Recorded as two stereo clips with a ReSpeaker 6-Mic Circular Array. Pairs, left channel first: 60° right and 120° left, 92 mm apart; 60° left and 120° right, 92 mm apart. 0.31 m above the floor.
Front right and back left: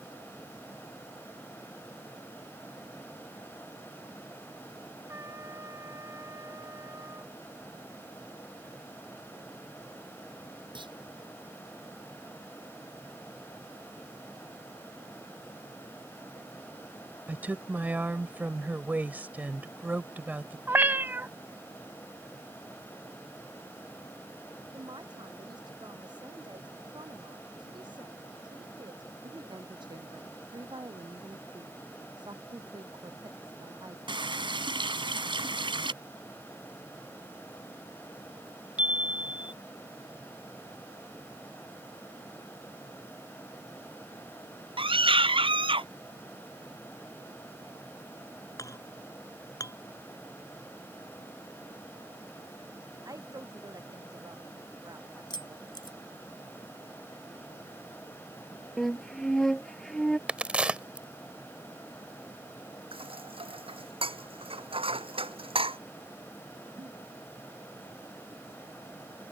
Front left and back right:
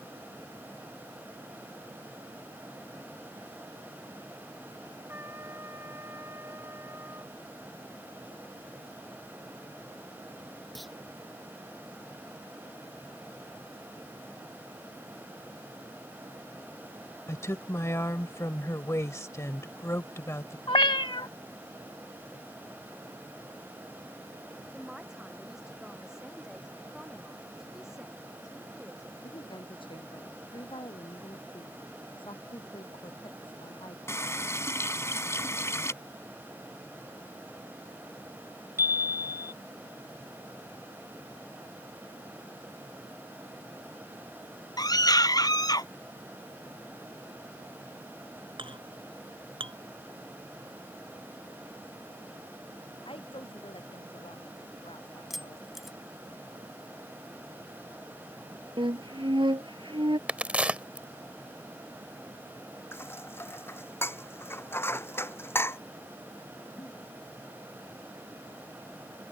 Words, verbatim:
I took my arm from her waist and groped about the... In my time, we used to go on the same day to the promenade. He said, he was antechamber, three violins and a flute, softly played quartets by high.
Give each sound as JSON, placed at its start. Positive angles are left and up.
{"t": 5.1, "sound": "a trumpet", "azimuth_deg": 175}
{"t": 10.8, "sound": "a clunk", "azimuth_deg": 150}
{"t": 17.3, "sound": "a woman speaking", "azimuth_deg": 65}
{"t": 20.7, "sound": "a cat meowing", "azimuth_deg": 55}
{"t": 24.7, "sound": "a man speaking", "azimuth_deg": 155}
{"t": 29.2, "sound": "a woman speaking", "azimuth_deg": 85}
{"t": 34.1, "sound": "a running tap", "azimuth_deg": 115}
{"t": 38.8, "sound": "a chime", "azimuth_deg": -170}
{"t": 44.8, "sound": "a scream", "azimuth_deg": 105}
{"t": 48.6, "sound": "a clink", "azimuth_deg": -110}
{"t": 53.0, "sound": "a woman speaking", "azimuth_deg": 70}
{"t": 55.3, "sound": "keys jangling", "azimuth_deg": -35}
{"t": 58.8, "sound": "a flute", "azimuth_deg": -145}
{"t": 60.3, "sound": "a crack", "azimuth_deg": 180}
{"t": 62.9, "sound": "dishes clattering", "azimuth_deg": 125}
{"t": 66.8, "sound": "a giggle", "azimuth_deg": 110}